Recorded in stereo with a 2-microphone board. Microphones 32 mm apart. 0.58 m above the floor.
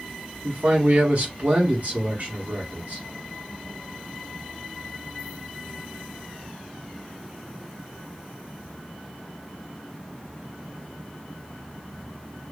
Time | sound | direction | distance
0.4 | a man speaking | 50° right (ahead or behind) | 1.3 m